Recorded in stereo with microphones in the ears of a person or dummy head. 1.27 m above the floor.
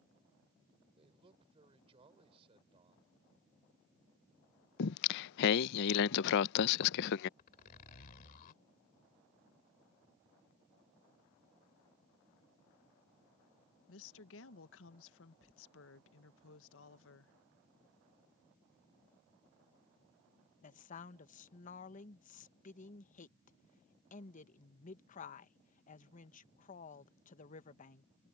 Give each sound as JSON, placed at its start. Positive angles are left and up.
{"t": 1.0, "sound": "a man speaking", "side_deg": -35}
{"t": 4.8, "sound": "singing", "side_deg": 60}
{"t": 7.4, "sound": "a zipper", "side_deg": 55}
{"t": 13.9, "sound": "a woman speaking", "side_deg": 65}
{"t": 20.6, "sound": "a woman speaking", "side_deg": 40}